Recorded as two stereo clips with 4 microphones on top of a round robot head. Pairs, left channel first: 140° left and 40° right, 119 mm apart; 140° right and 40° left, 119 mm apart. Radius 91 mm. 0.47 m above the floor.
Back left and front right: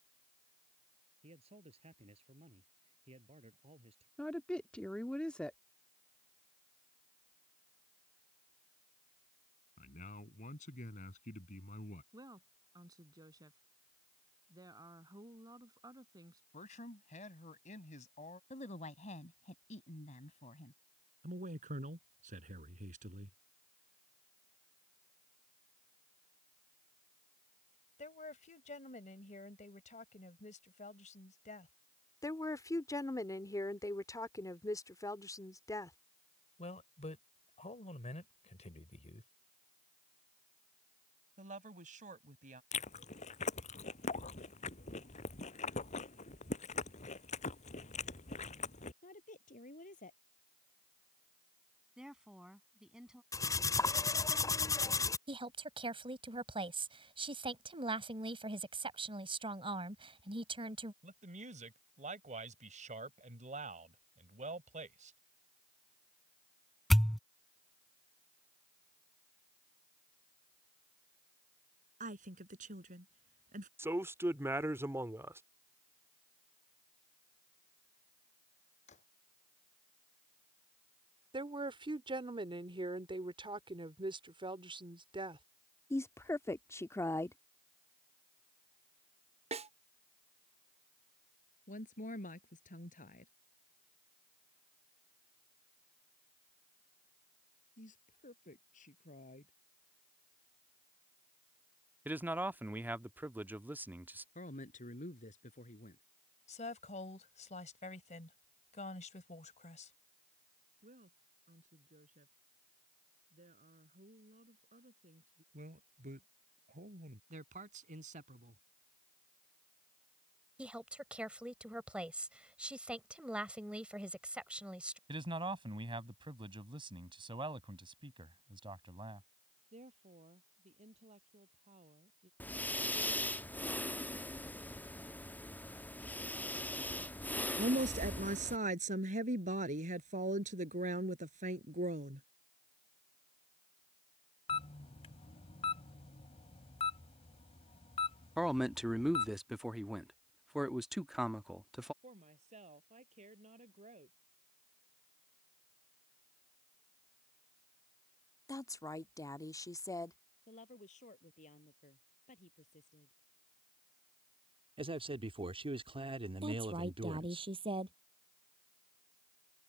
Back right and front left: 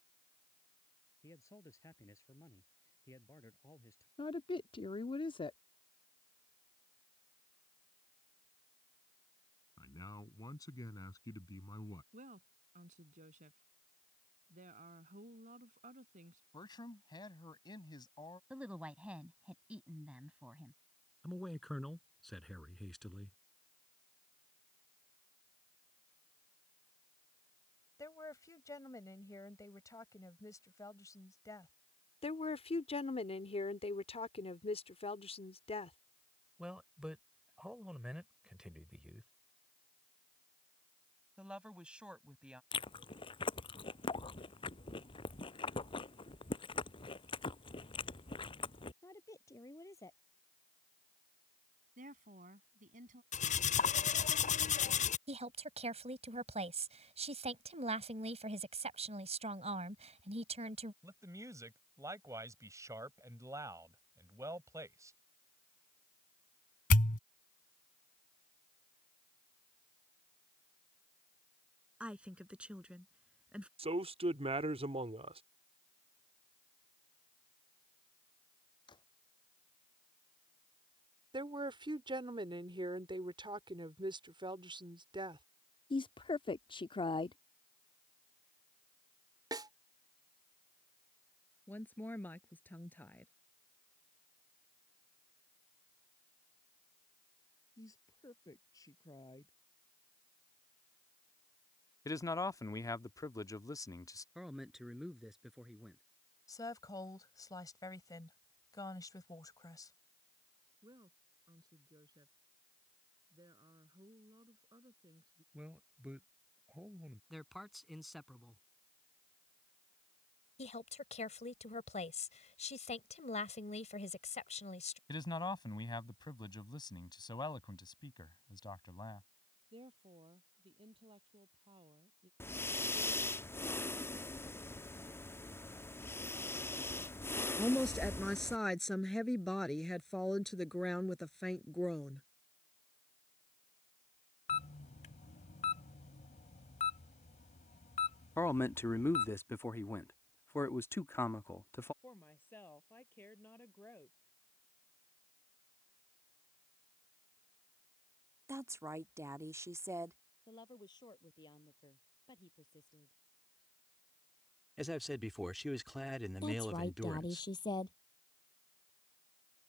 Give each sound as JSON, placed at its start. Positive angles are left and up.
{"t": 1.2, "sound": "a man speaking", "azimuth_deg": -75}
{"t": 4.2, "sound": "a woman speaking", "azimuth_deg": -140}
{"t": 9.8, "sound": "a man speaking", "azimuth_deg": 155}
{"t": 12.1, "sound": "a woman speaking", "azimuth_deg": 20}
{"t": 16.5, "sound": "a man speaking", "azimuth_deg": 165}
{"t": 18.5, "sound": "a woman speaking", "azimuth_deg": 120}
{"t": 21.2, "sound": "a man speaking", "azimuth_deg": -55}
{"t": 28.0, "sound": "a woman speaking", "azimuth_deg": 155}
{"t": 32.2, "sound": "a woman speaking", "azimuth_deg": -160}
{"t": 36.6, "sound": "a man speaking", "azimuth_deg": 120}
{"t": 41.4, "sound": "a woman speaking", "azimuth_deg": -45}
{"t": 42.7, "sound": "chewing", "azimuth_deg": 170}
{"t": 49.0, "sound": "a woman speaking", "azimuth_deg": 155}
{"t": 52.0, "sound": "a woman speaking", "azimuth_deg": 45}
{"t": 53.3, "sound": "cutlery clinking", "azimuth_deg": -155}
{"t": 55.3, "sound": "a woman speaking", "azimuth_deg": 5}
{"t": 61.0, "sound": "a man speaking", "azimuth_deg": -25}
{"t": 66.9, "sound": "a pop", "azimuth_deg": -130}
{"t": 72.0, "sound": "a woman speaking", "azimuth_deg": -40}
{"t": 73.8, "sound": "a man speaking", "azimuth_deg": 25}
{"t": 78.9, "sound": "a drawer", "azimuth_deg": 165}
{"t": 81.3, "sound": "a woman speaking", "azimuth_deg": 0}
{"t": 85.9, "sound": "a woman speaking", "azimuth_deg": -160}
{"t": 89.5, "sound": "a snare drum", "azimuth_deg": -15}
{"t": 91.7, "sound": "a woman speaking", "azimuth_deg": 145}
{"t": 97.8, "sound": "a woman speaking", "azimuth_deg": 155}
{"t": 102.0, "sound": "a man speaking", "azimuth_deg": -100}
{"t": 104.3, "sound": "a man speaking", "azimuth_deg": 125}
{"t": 106.5, "sound": "a woman speaking", "azimuth_deg": 160}
{"t": 110.8, "sound": "a woman speaking", "azimuth_deg": -20}
{"t": 115.5, "sound": "a man speaking", "azimuth_deg": -40}
{"t": 117.3, "sound": "a man speaking", "azimuth_deg": -50}
{"t": 120.6, "sound": "a woman speaking", "azimuth_deg": -120}
{"t": 125.1, "sound": "a man speaking", "azimuth_deg": -85}
{"t": 129.7, "sound": "a woman speaking", "azimuth_deg": -10}
{"t": 132.4, "sound": "breathing", "azimuth_deg": -170}
{"t": 137.6, "sound": "a woman speaking", "azimuth_deg": -55}
{"t": 144.5, "sound": "a camera shutter", "azimuth_deg": -175}
{"t": 148.4, "sound": "a man speaking", "azimuth_deg": -120}
{"t": 152.0, "sound": "a woman speaking", "azimuth_deg": -65}
{"t": 158.5, "sound": "a woman speaking", "azimuth_deg": 95}
{"t": 160.5, "sound": "a woman speaking", "azimuth_deg": 160}
{"t": 164.8, "sound": "a man speaking", "azimuth_deg": -50}
{"t": 166.4, "sound": "a woman speaking", "azimuth_deg": -85}